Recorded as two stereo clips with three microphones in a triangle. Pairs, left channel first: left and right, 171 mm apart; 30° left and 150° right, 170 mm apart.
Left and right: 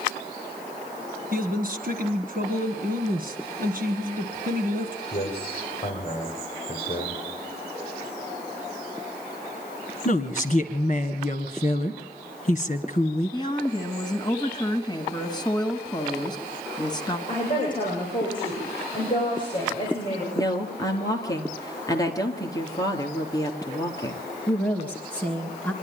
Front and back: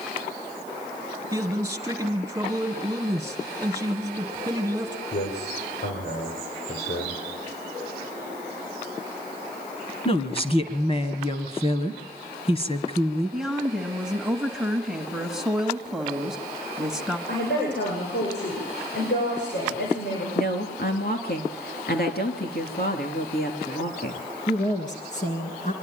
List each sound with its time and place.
1.3 s a man speaking: 80° right, 3 m
5.1 s a man speaking: 35° left, 3.5 m
10.1 s a woman speaking: 70° left, 2 m
13.3 s a woman speaking: 125° left, 1.7 m
17.3 s a woman speaking: 25° left, 8 m
20.4 s a woman speaking: 20° left, 2.5 m
24.5 s a woman speaking: 10° left, 1.9 m